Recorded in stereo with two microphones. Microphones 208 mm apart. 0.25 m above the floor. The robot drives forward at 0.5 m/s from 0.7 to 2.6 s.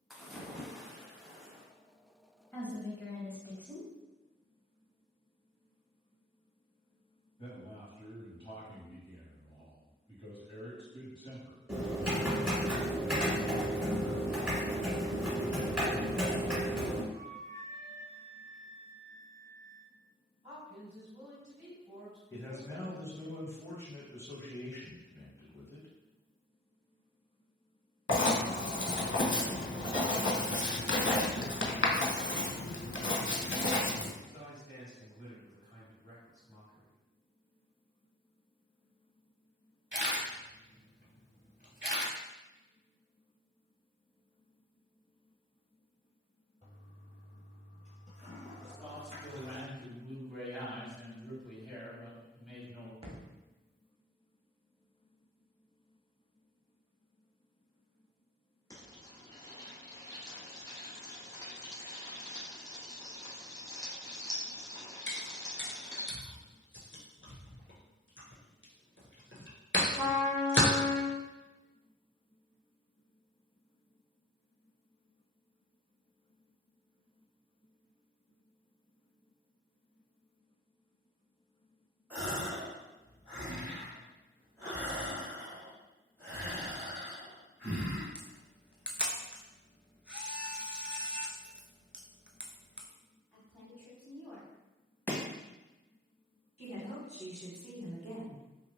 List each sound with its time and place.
0.1 s a splash: centre (ahead or behind), 0.7 m
2.5 s a woman speaking: 10° left (ahead or behind), 1.0 m
7.4 s a man speaking: 25° left (ahead or behind), 1.5 m
11.7 s typing on a keyboard: 5° right (ahead or behind), 1.6 m
17.1 s a flute: 15° left (ahead or behind), 0.6 m
20.4 s a woman speaking: 20° right (ahead or behind), 1.5 m
22.3 s a man speaking: 15° left (ahead or behind), 1.0 m
28.1 s writing: 80° left, 0.6 m
34.2 s a man speaking: 20° left (ahead or behind), 1.4 m
39.9 s a camera shutter: 60° right (ahead or behind), 0.9 m
46.6 s a toilet flushing: 35° left (ahead or behind), 1.4 m
48.6 s a man speaking: 5° left (ahead or behind), 1.3 m
53.0 s a thud: 25° right (ahead or behind), 0.6 m
58.7 s frying: 15° left (ahead or behind), 1.3 m
65.1 s chewing: 80° left, 1.2 m
69.9 s a trumpet: 25° left (ahead or behind), 1.6 m
82.1 s a gasp: 10° left (ahead or behind), 1.7 m
88.2 s a camera shutter: 5° right (ahead or behind), 0.6 m
93.3 s a woman speaking: 5° left (ahead or behind), 1.5 m
95.1 s chopping: 10° left (ahead or behind), 1.0 m
96.6 s a woman speaking: 35° left (ahead or behind), 1.4 m